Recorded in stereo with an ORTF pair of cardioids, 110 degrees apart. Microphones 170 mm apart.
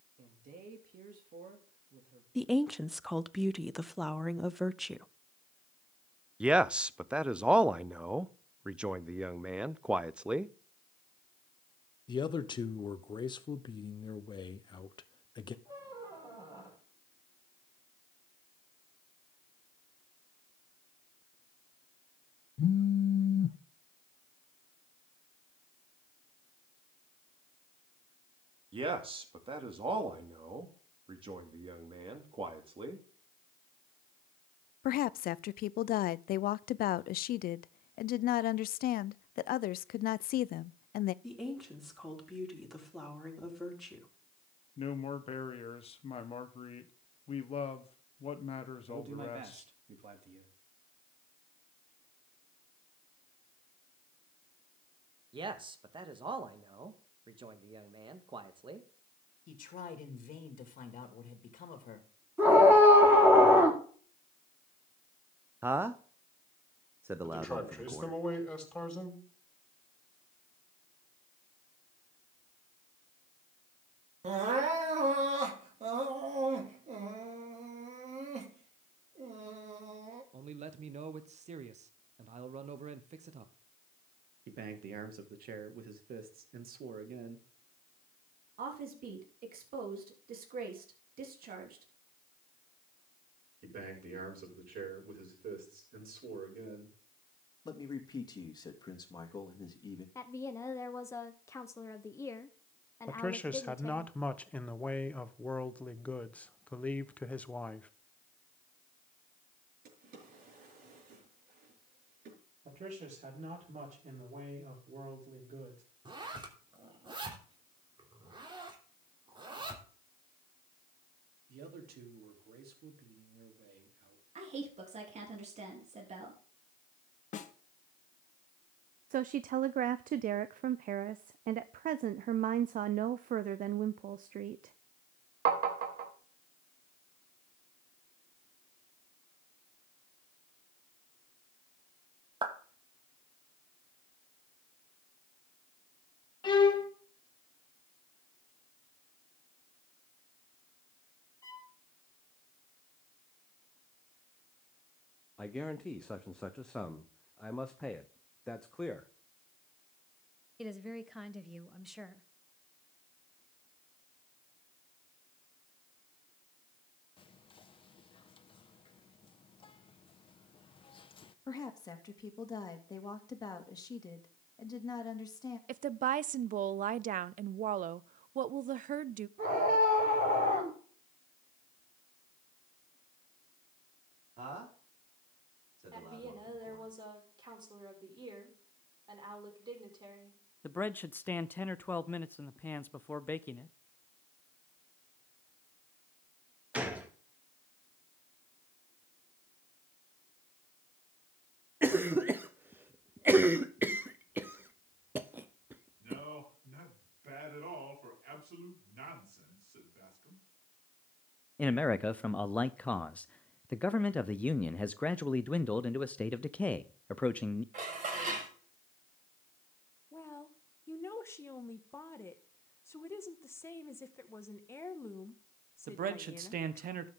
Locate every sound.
0.2 s a man speaking: 55° right, 2.5 m
2.4 s a woman speaking: straight ahead, 0.6 m
6.4 s a man speaking: 5° right, 0.5 m
12.1 s a man speaking: 25° left, 0.9 m
15.7 s a squeak: 20° right, 5.5 m
22.6 s a phone buzzing: 35° left, 0.5 m
28.7 s a man speaking: 30° right, 2.5 m
34.8 s a woman speaking: 60° left, 0.6 m
41.2 s a woman speaking: straight ahead, 4.5 m
44.8 s a man speaking: 35° left, 1.5 m
48.9 s a man speaking: 40° right, 3 m
55.3 s a man speaking: 30° right, 1.7 m
59.5 s a man speaking: 50° left, 2.5 m
62.4 s a scream: 10° right, 4.5 m
65.6 s a man speaking: 15° right, 0.7 m
67.2 s a man speaking: 5° left, 5 m
74.2 s crying: 45° right, 2.5 m
80.3 s a man speaking: 40° right, 1.0 m
84.5 s a man speaking: 60° right, 2 m
88.6 s a woman speaking: 60° right, 3.5 m
93.6 s a man speaking: 60° right, 6.5 m
97.7 s a man speaking: 25° left, 2.5 m
100.2 s a woman speaking: 15° left, 1.0 m
103.1 s a man speaking: 10° left, 1.1 m
109.8 s a drawer: 65° right, 6 m
112.7 s a man speaking: 45° right, 5 m
116.0 s a zipper: 30° right, 3 m
121.5 s a man speaking: 65° right, 3.5 m
124.3 s a woman speaking: 40° right, 3.5 m
127.3 s a snare drum: 50° left, 1.5 m
129.1 s a woman speaking: 55° right, 0.6 m
135.4 s tapping: 60° right, 1.8 m
142.4 s a clap: 30° right, 2 m
146.4 s a violin: 25° left, 1.5 m
151.4 s a violin: 20° left, 3.5 m
155.4 s a man speaking: 5° left, 0.8 m
160.6 s a woman speaking: straight ahead, 1.2 m
167.2 s whispering: 30° left, 1.2 m
171.4 s a woman speaking: 25° left, 2.5 m
175.7 s a woman speaking: 50° right, 0.5 m
179.4 s a scream: 60° right, 7 m
184.4 s a man speaking: 50° right, 5 m
185.9 s a woman speaking: 25° right, 5 m
190.6 s a man speaking: 10° left, 0.5 m
196.7 s a gunshot: 10° right, 2 m
201.8 s a cough: 10° right, 0.7 m
206.0 s a man speaking: 70° right, 5 m
211.6 s a man speaking: 10° left, 0.5 m
217.7 s dishes clattering: 50° right, 6.5 m
220.1 s a woman speaking: 15° left, 1.5 m
225.9 s a man speaking: 55° right, 1.3 m